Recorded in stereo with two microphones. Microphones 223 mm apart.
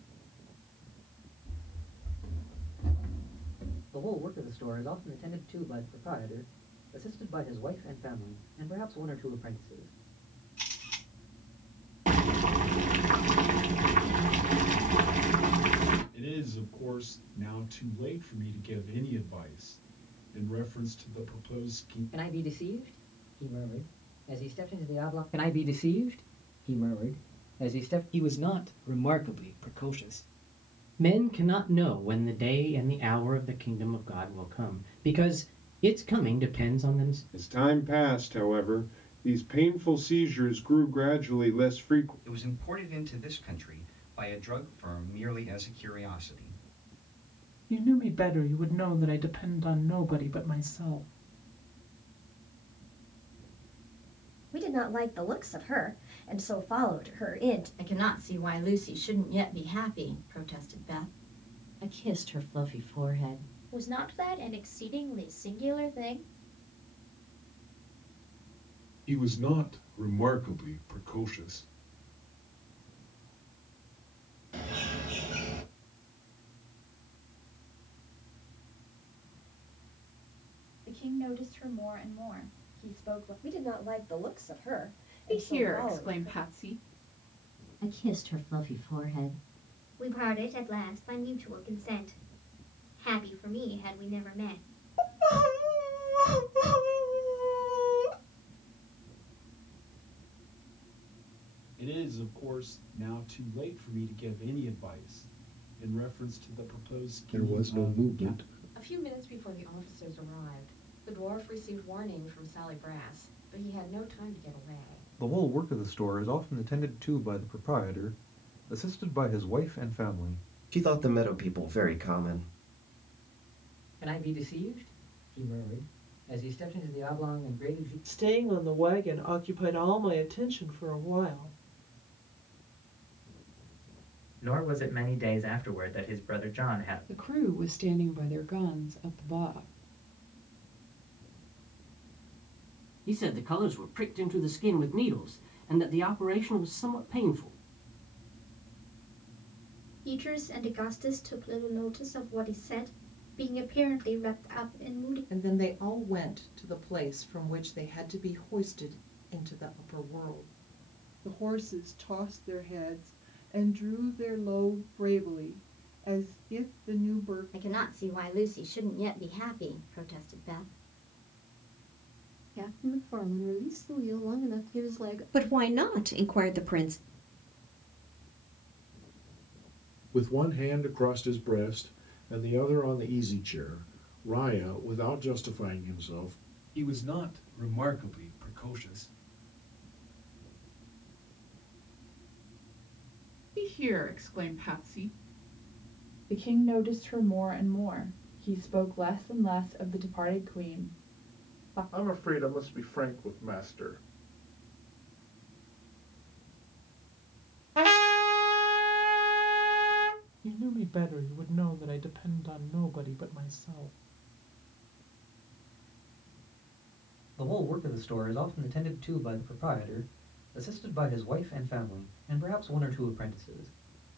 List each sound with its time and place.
1.4 s running footsteps: 25° left (ahead or behind), 2.0 m
3.9 s a man speaking: 50° left (ahead or behind), 1.4 m
10.6 s a camera shutter: 5° left (ahead or behind), 1.1 m
12.1 s boiling: 35° right (ahead or behind), 0.5 m
16.1 s a man speaking: 55° left (ahead or behind), 2.0 m
22.1 s a man speaking: 40° left (ahead or behind), 1.7 m
25.3 s a man speaking: 10° left (ahead or behind), 0.7 m
28.1 s a man speaking: 35° left (ahead or behind), 0.7 m
31.0 s a man speaking: 40° right (ahead or behind), 0.6 m
37.3 s a man speaking: 65° left (ahead or behind), 2 m
42.2 s a man speaking: 55° left (ahead or behind), 2.5 m
47.7 s a woman speaking: 25° left (ahead or behind), 2.0 m
54.5 s a woman speaking: 10° left (ahead or behind), 1.3 m
57.8 s a woman speaking: 55° left (ahead or behind), 2 m
61.8 s a woman speaking: 30° right (ahead or behind), 0.8 m
63.7 s a woman speaking: 45° left (ahead or behind), 1.4 m
69.1 s a man speaking: 45° left (ahead or behind), 1.8 m
74.5 s a bird: 40° right (ahead or behind), 1.1 m
80.9 s a woman speaking: 40° left (ahead or behind), 2 m
83.4 s a woman speaking: 40° left (ahead or behind), 1.4 m
85.3 s a woman speaking: 30° left (ahead or behind), 0.8 m
87.8 s a woman speaking: 15° left (ahead or behind), 1.1 m
90.0 s a woman speaking: 40° left (ahead or behind), 1.8 m
95.0 s crying: 40° left (ahead or behind), 2.0 m
101.8 s a man speaking: 55° left (ahead or behind), 1.9 m
107.3 s a man speaking: 45° right (ahead or behind), 0.6 m
108.8 s a woman speaking: 60° left (ahead or behind), 2 m
115.2 s a man speaking: 10° left (ahead or behind), 0.6 m
120.7 s a man speaking: 50° right (ahead or behind), 0.7 m
124.0 s a man speaking: 65° left (ahead or behind), 2.5 m
128.1 s a woman speaking: 30° right (ahead or behind), 0.9 m
134.4 s a man speaking: 55° left (ahead or behind), 1.6 m
137.1 s a woman speaking: 35° right (ahead or behind), 0.7 m
143.1 s a man speaking: 5° left (ahead or behind), 1.2 m
150.1 s a woman speaking: 45° left (ahead or behind), 2 m
155.3 s a woman speaking: 55° left (ahead or behind), 1.1 m
161.2 s a woman speaking: 30° right (ahead or behind), 0.6 m
167.5 s a woman speaking: 50° left (ahead or behind), 1.1 m
172.6 s a woman speaking: 10° right (ahead or behind), 0.6 m
175.3 s a woman speaking: 40° right (ahead or behind), 0.5 m
180.1 s a man speaking: 60° left (ahead or behind), 1.1 m
186.8 s a man speaking: 60° left (ahead or behind), 2.5 m
193.6 s a woman speaking: 30° right (ahead or behind), 0.7 m
196.3 s a woman speaking: 25° left (ahead or behind), 1.4 m
201.9 s a man speaking: 15° left (ahead or behind), 1.2 m
207.8 s a trumpet: 30° right (ahead or behind), 0.7 m
210.4 s a woman speaking: 20° right (ahead or behind), 0.5 m
217.4 s a man speaking: 30° left (ahead or behind), 1.7 m